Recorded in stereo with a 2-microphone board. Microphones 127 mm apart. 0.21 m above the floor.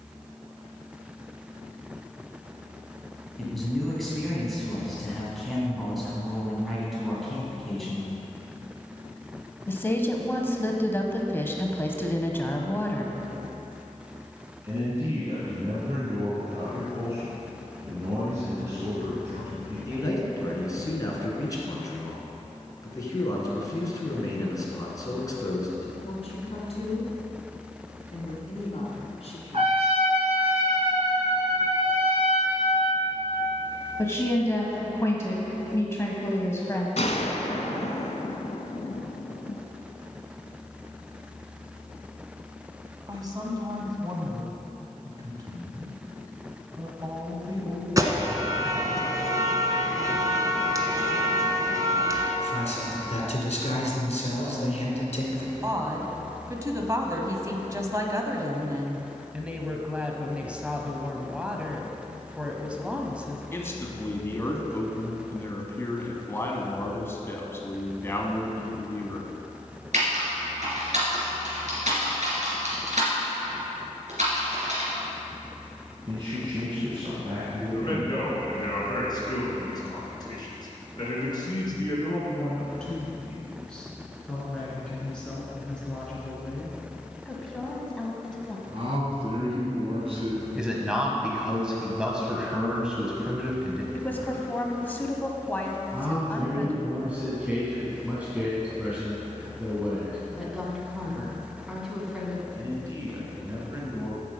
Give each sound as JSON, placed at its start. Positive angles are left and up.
{"t": 3.4, "sound": "a man speaking", "side_deg": 0, "distance_m": 2.0}
{"t": 9.7, "sound": "a woman speaking", "side_deg": 20, "distance_m": 1.0}
{"t": 14.6, "sound": "a man speaking", "side_deg": -25, "distance_m": 4.0}
{"t": 19.9, "sound": "a man speaking", "side_deg": 30, "distance_m": 2.0}
{"t": 26.0, "sound": "a woman speaking", "side_deg": 45, "distance_m": 1.8}
{"t": 29.5, "sound": "a trumpet", "side_deg": -50, "distance_m": 1.9}
{"t": 34.0, "sound": "a woman speaking", "side_deg": 20, "distance_m": 1.5}
{"t": 37.0, "sound": "a gunshot", "side_deg": 60, "distance_m": 1.0}
{"t": 43.1, "sound": "a man speaking", "side_deg": -35, "distance_m": 1.5}
{"t": 48.0, "sound": "an alarm", "side_deg": -30, "distance_m": 1.4}
{"t": 52.4, "sound": "a man speaking", "side_deg": 60, "distance_m": 2.0}
{"t": 55.6, "sound": "a woman speaking", "side_deg": -25, "distance_m": 1.1}
{"t": 59.3, "sound": "a woman speaking", "side_deg": -10, "distance_m": 1.0}
{"t": 63.5, "sound": "a man speaking", "side_deg": 20, "distance_m": 1.4}
{"t": 69.9, "sound": "typing on a keyboard", "side_deg": -65, "distance_m": 3.5}
{"t": 76.1, "sound": "a man speaking", "side_deg": -40, "distance_m": 2.0}
{"t": 77.7, "sound": "a man speaking", "side_deg": 35, "distance_m": 3.0}
{"t": 82.3, "sound": "a woman speaking", "side_deg": 5, "distance_m": 3.0}
{"t": 87.2, "sound": "a woman speaking", "side_deg": 5, "distance_m": 1.1}
{"t": 88.7, "sound": "a man speaking", "side_deg": -50, "distance_m": 2.5}
{"t": 90.5, "sound": "a man speaking", "side_deg": -5, "distance_m": 1.2}
{"t": 93.9, "sound": "a woman speaking", "side_deg": 15, "distance_m": 1.2}
{"t": 95.9, "sound": "a man speaking", "side_deg": -10, "distance_m": 1.7}
{"t": 100.3, "sound": "a woman speaking", "side_deg": -5, "distance_m": 2.0}
{"t": 102.5, "sound": "a man speaking", "side_deg": -25, "distance_m": 3.0}